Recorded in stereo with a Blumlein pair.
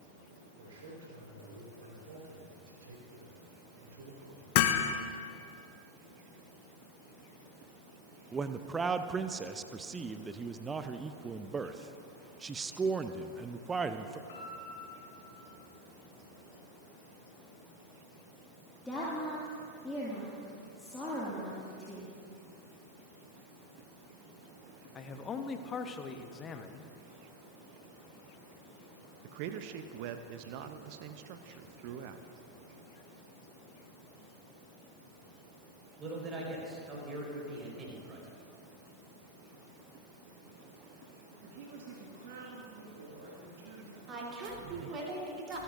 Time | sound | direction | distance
0.6 | a man speaking | 55° right | 4 m
4.5 | hammering | 45° left | 0.8 m
8.3 | a man speaking | 15° right | 0.6 m
14.3 | a piano | 60° left | 4.5 m
18.9 | a woman speaking | 5° left | 2 m
24.9 | a man speaking | 25° left | 0.9 m
29.2 | a man speaking | 45° right | 0.6 m
36.0 | a man speaking | 25° right | 4.5 m
41.4 | a woman speaking | 50° right | 1.9 m
44.1 | a woman speaking | 30° right | 3.5 m